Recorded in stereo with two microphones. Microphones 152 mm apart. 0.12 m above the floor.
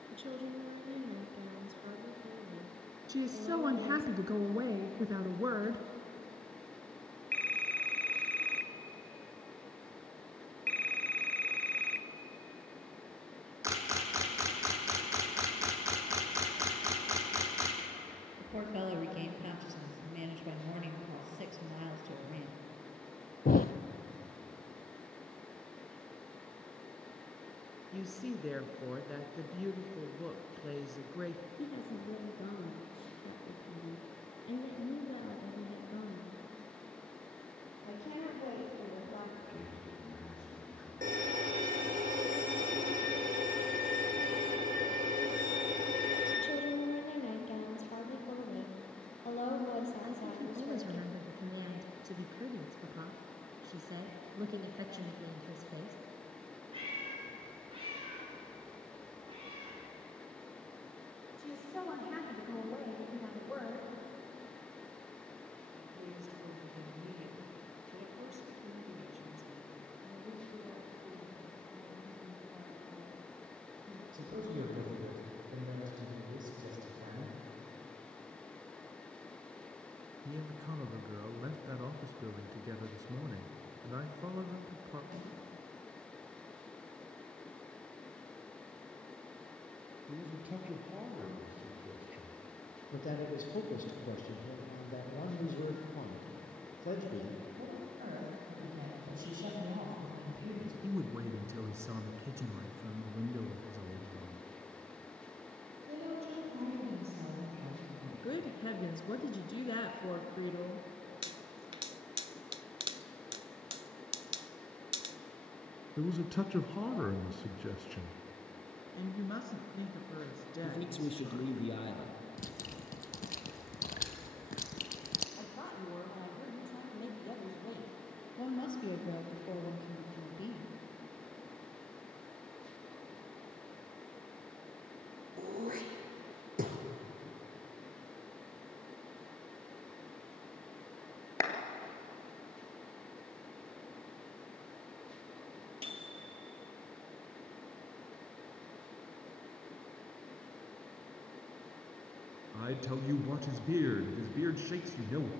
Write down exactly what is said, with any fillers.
She is so unhappy to go away without a word. The poor fellow regained consciousness and managed by morning to walk six miles to a ramp. You see, therefore, that the beautiful book plays a great... He hasn't really gone, she kept repeating, and yet knew well that he had gone. I cannot wait for your doctor. Children were in their nightgowns, hardly fully lit. A low voice outside was always remembered the command to be courteous, Papa, she said, looking affectionately into his face. She is so unhappy to go away without a word. Please go ahead immediately to the first communications center. Suppose we have a little bit, and then after you do this, suggested Fanny. Me and the Conover girl left that office building together this morning, and I followed her to Park. We even kept your father in this question, but that it is hopeless to question her, and that one reserved point, Fledgeby, what on earth, and she set me off with computers. He would wait until he saw the kitchen light from the window of his old home. Theo just fired himself and tried to think. Good heavens, what did you do that for, Friedel? There was a touch of horror in the suggestion. And you mustn't think of her as dead. He thinks we should leave the island. I thought you were, and I heard you trying to make the others wait. One must be a grub before one can become a bee. I tell you what, his beard. If his beard shakes, you know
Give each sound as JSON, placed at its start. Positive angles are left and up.
{"t": 0.1, "sound": "a woman speaking", "side_deg": -40, "distance_m": 2.0}
{"t": 3.1, "sound": "a woman speaking", "side_deg": -25, "distance_m": 1.1}
{"t": 7.3, "sound": "a phone ringing", "side_deg": 10, "distance_m": 1.0}
{"t": 13.6, "sound": "a camera shutter", "side_deg": -20, "distance_m": 2.5}
{"t": 18.4, "sound": "a woman speaking", "side_deg": -60, "distance_m": 3.0}
{"t": 23.4, "sound": "a thud", "side_deg": 80, "distance_m": 0.8}
{"t": 27.9, "sound": "a woman speaking", "side_deg": 0, "distance_m": 1.3}
{"t": 31.6, "sound": "a woman speaking", "side_deg": 40, "distance_m": 2.0}
{"t": 37.9, "sound": "a woman speaking", "side_deg": 55, "distance_m": 5.0}
{"t": 39.4, "sound": "a man speaking", "side_deg": 10, "distance_m": 8.5}
{"t": 41.0, "sound": "a violin", "side_deg": -75, "distance_m": 4.5}
{"t": 46.4, "sound": "a woman speaking", "side_deg": 55, "distance_m": 3.5}
{"t": 50.0, "sound": "a woman speaking", "side_deg": -30, "distance_m": 1.5}
{"t": 56.7, "sound": "a cat meowing", "side_deg": -40, "distance_m": 9.0}
{"t": 61.4, "sound": "a woman speaking", "side_deg": 5, "distance_m": 8.5}
{"t": 65.8, "sound": "a woman speaking", "side_deg": -50, "distance_m": 4.0}
{"t": 70.0, "sound": "a woman speaking", "side_deg": -10, "distance_m": 5.0}
{"t": 74.1, "sound": "a man speaking", "side_deg": -70, "distance_m": 6.0}
{"t": 80.2, "sound": "a man speaking", "side_deg": -25, "distance_m": 1.4}
{"t": 85.1, "sound": "a snare drum", "side_deg": -65, "distance_m": 9.0}
{"t": 90.1, "sound": "a man speaking", "side_deg": -10, "distance_m": 2.5}
{"t": 92.9, "sound": "a man speaking", "side_deg": 65, "distance_m": 4.0}
{"t": 97.6, "sound": "a woman speaking", "side_deg": -70, "distance_m": 7.0}
{"t": 100.8, "sound": "a man speaking", "side_deg": -20, "distance_m": 1.6}
{"t": 105.8, "sound": "a woman speaking", "side_deg": -45, "distance_m": 6.0}
{"t": 108.2, "sound": "a woman speaking", "side_deg": 35, "distance_m": 1.5}
{"t": 111.2, "sound": "a pop", "side_deg": -35, "distance_m": 0.6}
{"t": 116.0, "sound": "a man speaking", "side_deg": 0, "distance_m": 1.0}
{"t": 119.0, "sound": "a woman speaking", "side_deg": 30, "distance_m": 1.9}
{"t": 120.6, "sound": "a man speaking", "side_deg": 40, "distance_m": 2.0}
{"t": 122.4, "sound": "dripping", "side_deg": 75, "distance_m": 0.9}
{"t": 125.4, "sound": "a woman speaking", "side_deg": 30, "distance_m": 3.5}
{"t": 128.4, "sound": "a woman speaking", "side_deg": 35, "distance_m": 2.5}
{"t": 135.4, "sound": "throat clearing", "side_deg": -75, "distance_m": 3.0}
{"t": 141.4, "sound": "a clap", "side_deg": 20, "distance_m": 1.8}
{"t": 145.8, "sound": "a microwave", "side_deg": -40, "distance_m": 1.9}
{"t": 152.5, "sound": "a man speaking", "side_deg": -20, "distance_m": 1.6}